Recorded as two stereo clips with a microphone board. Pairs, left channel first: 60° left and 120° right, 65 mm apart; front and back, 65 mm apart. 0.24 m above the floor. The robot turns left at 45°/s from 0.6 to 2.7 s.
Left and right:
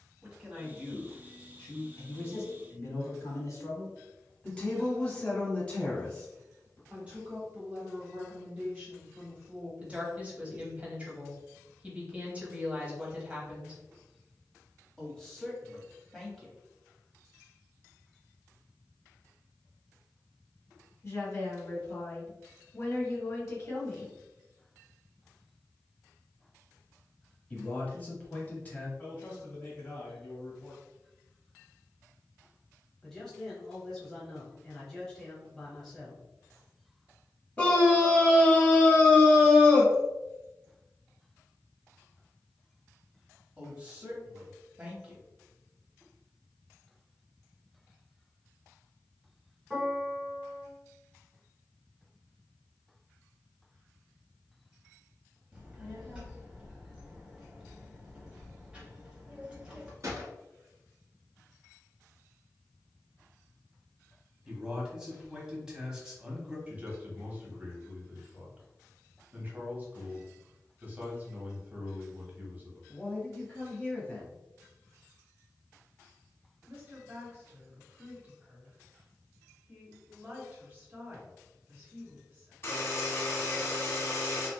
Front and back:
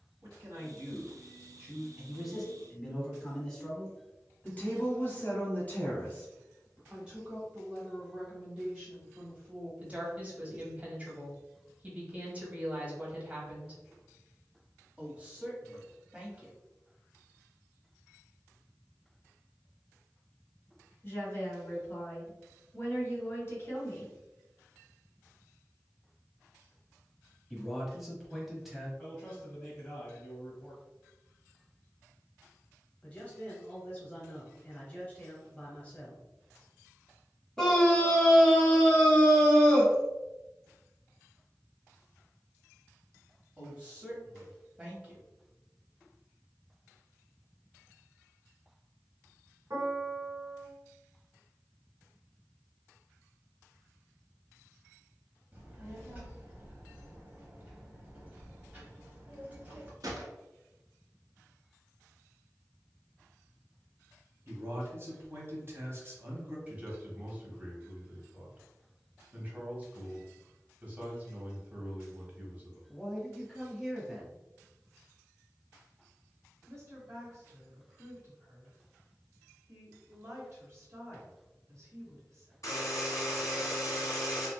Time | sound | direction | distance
0.2 | a man speaking | 175° left | 1.7 m
2.0 | a man speaking | 105° left | 1.3 m
4.4 | a woman speaking | 10° left | 1.0 m
6.9 | a woman speaking | 130° right | 1.6 m
9.8 | a woman speaking | 155° right | 1.0 m
15.0 | a woman speaking | 140° left | 1.1 m
21.0 | a woman speaking | 40° left | 1.5 m
27.5 | a man speaking | 95° left | 1.1 m
29.0 | a man speaking | 55° left | 1.3 m
33.0 | a man speaking | 5° right | 1.2 m
37.6 | a scream | 65° left | 1.0 m
43.6 | a woman speaking | 160° right | 0.9 m
49.7 | a piano | 150° left | 1.0 m
55.5 | a child speaking | 175° right | 0.7 m
60.0 | a gunshot | 160° right | 1.0 m
64.5 | a man speaking | 165° left | 1.2 m
66.7 | a man speaking | 150° right | 1.1 m
72.9 | a man speaking | 95° left | 1.1 m
76.7 | a woman speaking | 170° right | 1.9 m
82.6 | a buzzer | 20° left | 1.7 m